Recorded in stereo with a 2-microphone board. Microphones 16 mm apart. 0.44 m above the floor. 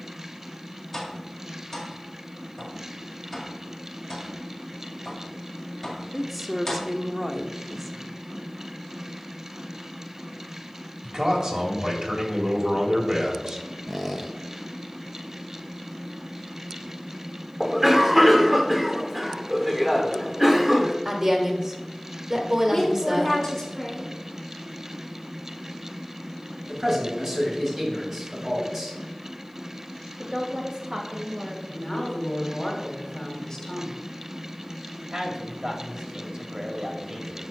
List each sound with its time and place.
0.9 s tapping: 10° left (ahead or behind), 2 m
6.1 s a woman speaking: 5° right (ahead or behind), 0.8 m
11.0 s a man speaking: 45° right (ahead or behind), 2 m
13.9 s a squeak: 25° right (ahead or behind), 1.2 m
17.6 s a cough: 15° right (ahead or behind), 1.4 m
21.1 s a woman speaking: 35° right (ahead or behind), 1.9 m
22.7 s a woman speaking: 10° left (ahead or behind), 4 m
26.6 s a man speaking: 25° right (ahead or behind), 2.5 m
30.2 s a woman speaking: 60° right (ahead or behind), 2 m
31.7 s a woman speaking: 25° left (ahead or behind), 2.5 m
35.1 s a man speaking: 50° right (ahead or behind), 1.9 m